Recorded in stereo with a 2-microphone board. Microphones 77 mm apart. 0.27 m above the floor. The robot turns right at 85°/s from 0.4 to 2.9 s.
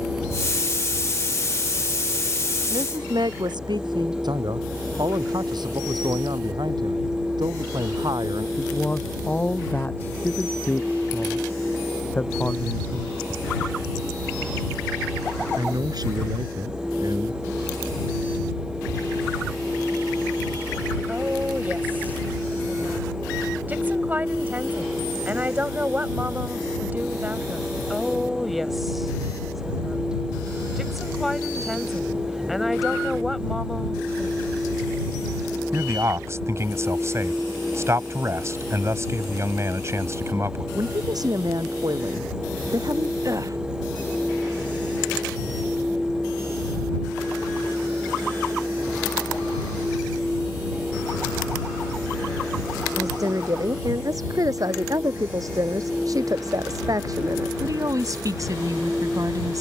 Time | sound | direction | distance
2.7 | a woman speaking | 85° right | ?
4.2 | a man speaking | 70° right (ahead or behind) | ?
8.6 | a man speaking | 25° left (ahead or behind) | ?
15.6 | a man speaking | 60° right (ahead or behind) | ?
21.1 | a woman speaking | 25° right (ahead or behind) | ?
27.9 | a woman speaking | centre (ahead or behind) | ?
35.7 | a man speaking | 40° right (ahead or behind) | ?
40.7 | a woman speaking | 60° right (ahead or behind) | ?
43.2 | a gasp | 40° right (ahead or behind) | ?
53.0 | a woman speaking | 50° right (ahead or behind) | ?
57.6 | a woman speaking | 50° right (ahead or behind) | ?